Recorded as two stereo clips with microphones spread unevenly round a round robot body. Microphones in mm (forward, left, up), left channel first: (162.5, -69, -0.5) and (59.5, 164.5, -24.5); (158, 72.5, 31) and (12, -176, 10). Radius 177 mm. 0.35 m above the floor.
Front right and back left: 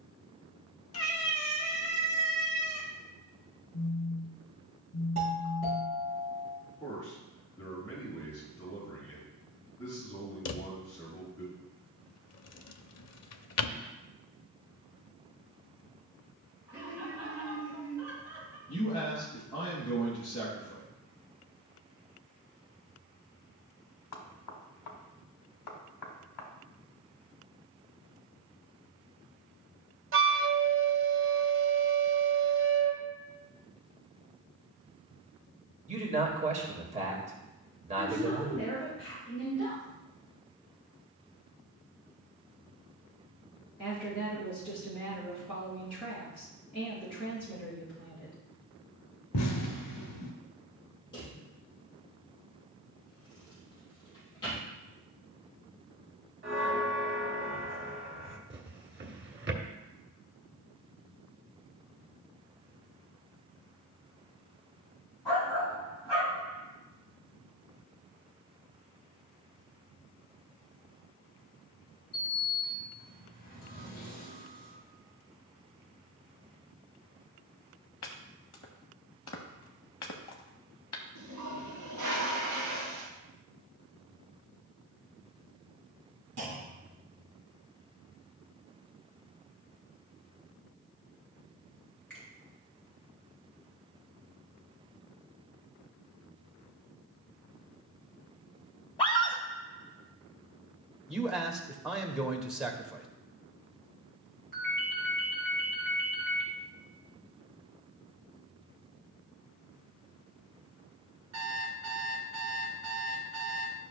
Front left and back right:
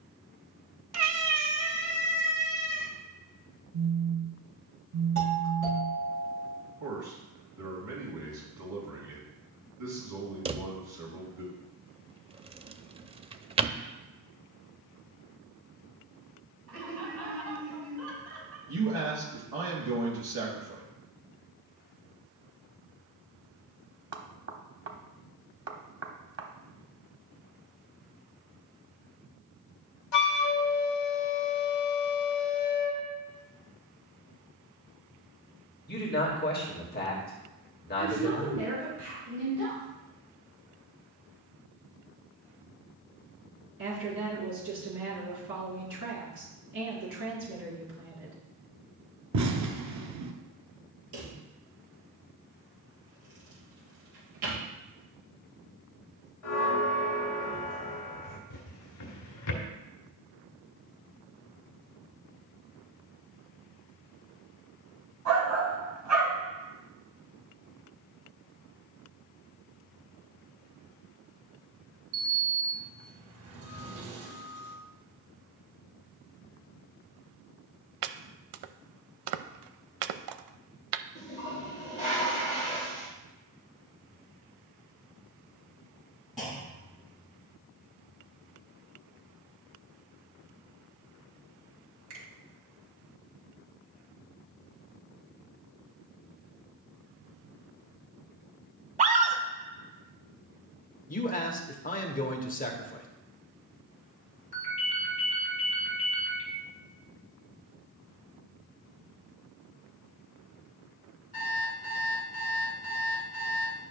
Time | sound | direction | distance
0.9 | a cat meowing | 115° right | 0.9 m
3.7 | a phone buzzing | 80° right | 0.5 m
5.2 | a doorbell | 175° right | 4 m
6.8 | a man speaking | 145° right | 3.5 m
10.4 | a drawer | 55° right | 0.6 m
16.7 | laughter | 165° right | 3 m
18.7 | a man speaking | 145° right | 4 m
24.1 | knocking | 85° right | 1.3 m
30.1 | a flute | 90° left | 0.8 m
35.9 | a man speaking | 95° left | 1.5 m
38.0 | a woman speaking | 150° right | 3.5 m
43.8 | a woman speaking | 155° right | 4 m
49.3 | an explosion | 95° right | 1.5 m
51.1 | a drawer | 145° right | 3.5 m
56.4 | a bell | 80° left | 1.8 m
58.5 | a drawer | 70° left | 1.7 m
65.2 | a shout | 150° right | 2.5 m
72.1 | a sliding door | 100° right | 2 m
78.0 | chopping | 115° right | 0.5 m
81.2 | a toilet flushing | 160° left | 2.5 m
86.4 | a clunk | 150° left | 2.5 m
92.1 | a finger snap | 155° right | 2 m
99.0 | a scream | 130° right | 0.8 m
101.1 | a man speaking | 40° left | 1.0 m
104.5 | a ringtone | 175° left | 2.0 m
111.3 | an alarm clock | 125° left | 2.5 m